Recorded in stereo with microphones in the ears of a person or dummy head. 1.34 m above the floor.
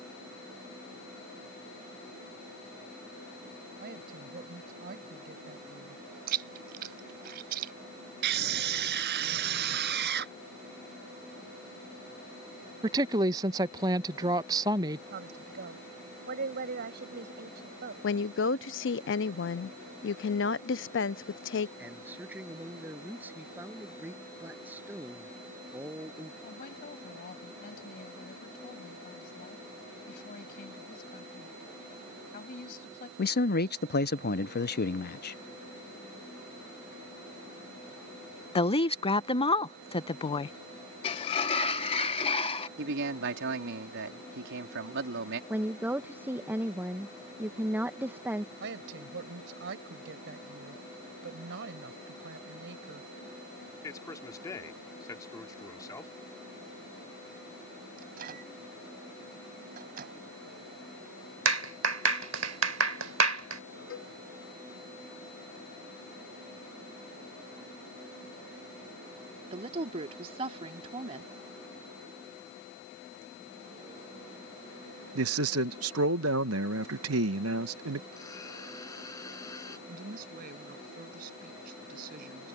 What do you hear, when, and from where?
3.8 s a woman speaking: 50° right (ahead or behind)
6.3 s chewing: 50° right (ahead or behind)
8.2 s a scream: 55° right (ahead or behind)
12.8 s a woman speaking: 20° right (ahead or behind)
15.1 s a woman speaking: 60° right (ahead or behind)
18.0 s a woman speaking: 50° left (ahead or behind)
21.8 s a man speaking: 5° right (ahead or behind)
26.4 s a woman speaking: 60° left (ahead or behind)
33.2 s a man speaking: 40° left (ahead or behind)
38.5 s a woman speaking: 20° left (ahead or behind)
41.0 s a sliding door: 40° left (ahead or behind)
42.8 s a man speaking: 70° right (ahead or behind)
45.5 s a woman speaking: 15° right (ahead or behind)
48.6 s a woman speaking: 60° right (ahead or behind)
53.8 s a man speaking: 25° left (ahead or behind)
58.0 s a microwave: 45° right (ahead or behind)
61.5 s a clap: 85° right
63.9 s a cowbell: 60° left (ahead or behind)
69.5 s a woman speaking: 30° right (ahead or behind)
75.2 s a man speaking: 75° right (ahead or behind)
78.1 s a blender: 25° left (ahead or behind)
79.9 s a woman speaking: 45° right (ahead or behind)